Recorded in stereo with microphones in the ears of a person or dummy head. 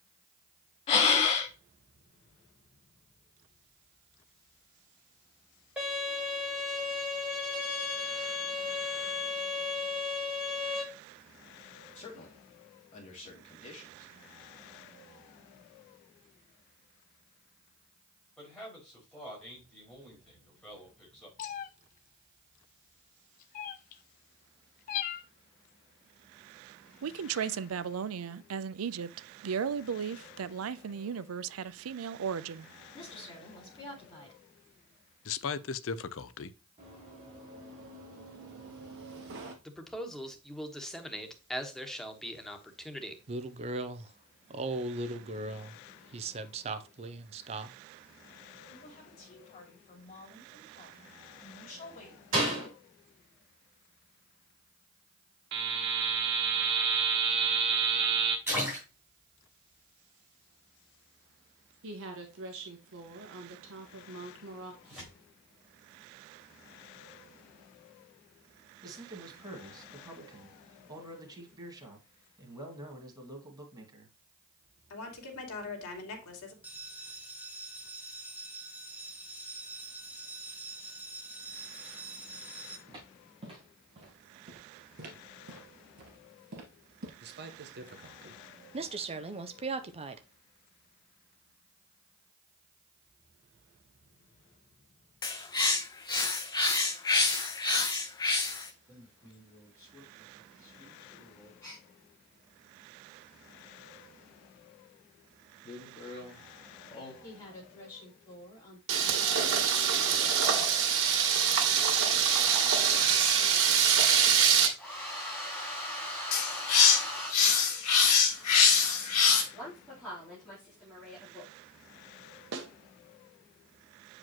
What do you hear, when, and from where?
0.9 s breathing: 30° left (ahead or behind), 0.7 m
5.8 s a violin: 5° right (ahead or behind), 5.5 m
11.9 s a man speaking: 40° left (ahead or behind), 2.5 m
18.4 s a man speaking: 5° left (ahead or behind), 5 m
21.4 s a cat meowing: 50° left (ahead or behind), 0.6 m
27.0 s a woman speaking: 75° right (ahead or behind), 0.5 m
32.9 s a woman speaking: 25° left (ahead or behind), 4 m
35.2 s a man speaking: 60° left (ahead or behind), 0.6 m
36.8 s running footsteps: 30° right (ahead or behind), 4.5 m; by 39.5 s 50° right (ahead or behind), 1.9 m
39.6 s a man speaking: centre (ahead or behind), 1.2 m
43.3 s a man speaking: 35° right (ahead or behind), 0.6 m
48.7 s a woman speaking: 40° left (ahead or behind), 3 m
52.3 s a door slam: 35° right (ahead or behind), 3.5 m
55.5 s a buzzer: 55° right (ahead or behind), 1.1 m
58.5 s a splash: 10° right (ahead or behind), 3.5 m
61.8 s a woman speaking: 65° right (ahead or behind), 1.6 m
64.8 s tearing paper: centre (ahead or behind), 4.5 m
68.8 s a man speaking: 20° right (ahead or behind), 1.8 m
74.9 s a woman speaking: 80° left, 2.5 m
76.6 s a bell: 5° right (ahead or behind), 0.8 m
82.9 s footsteps: 20° right (ahead or behind), 3.5 m; by 87.1 s 45° right (ahead or behind), 1.9 m
87.2 s a man speaking: 55° right (ahead or behind), 1.0 m
88.7 s a woman speaking: 30° right (ahead or behind), 0.7 m
95.2 s a bird: 25° left (ahead or behind), 0.6 m
98.9 s a man speaking: 10° right (ahead or behind), 4 m
101.6 s a gasp: 15° left (ahead or behind), 3 m
105.6 s a man speaking: 30° left (ahead or behind), 2 m
107.2 s a woman speaking: 15° left (ahead or behind), 3.5 m
108.9 s frying: 65° right (ahead or behind), 1.9 m
114.8 s a hair dryer: 10° left (ahead or behind), 3 m
116.3 s a bird: 75° left (ahead or behind), 1.9 m
119.5 s a woman speaking: centre (ahead or behind), 3.5 m
122.5 s a snare drum: 60° right (ahead or behind), 1.3 m